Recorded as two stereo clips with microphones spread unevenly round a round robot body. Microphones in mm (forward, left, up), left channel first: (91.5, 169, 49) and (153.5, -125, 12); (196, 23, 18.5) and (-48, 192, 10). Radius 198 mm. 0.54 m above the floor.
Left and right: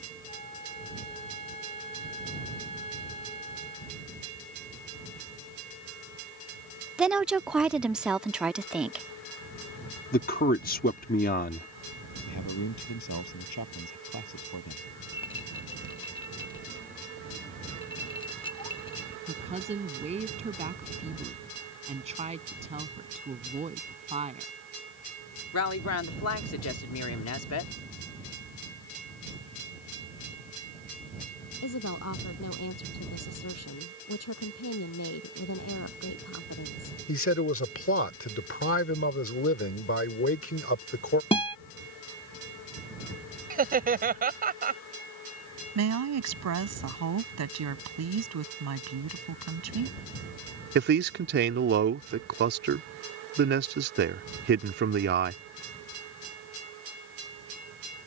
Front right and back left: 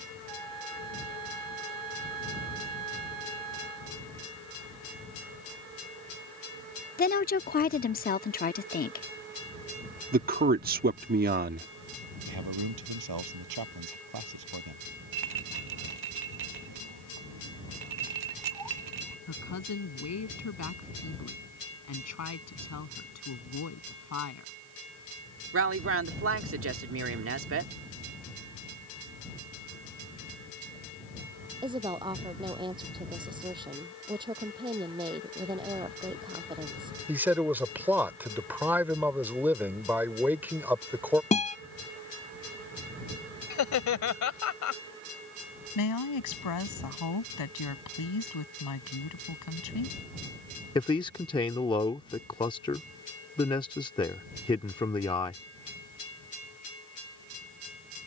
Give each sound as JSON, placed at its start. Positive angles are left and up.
{"t": 0.3, "sound": "a flute", "azimuth_deg": 175}
{"t": 7.0, "sound": "a woman speaking", "azimuth_deg": -5}
{"t": 10.1, "sound": "a man speaking", "azimuth_deg": 145}
{"t": 12.3, "sound": "a man speaking", "azimuth_deg": 150}
{"t": 15.1, "sound": "a rattle", "azimuth_deg": 180}
{"t": 19.3, "sound": "a woman speaking", "azimuth_deg": -10}
{"t": 25.5, "sound": "a woman speaking", "azimuth_deg": 130}
{"t": 31.6, "sound": "a woman speaking", "azimuth_deg": 70}
{"t": 37.1, "sound": "a man speaking", "azimuth_deg": 65}
{"t": 41.3, "sound": "a guitar", "azimuth_deg": 30}
{"t": 43.5, "sound": "laughter", "azimuth_deg": -20}
{"t": 45.8, "sound": "a woman speaking", "azimuth_deg": -55}
{"t": 50.8, "sound": "a man speaking", "azimuth_deg": -110}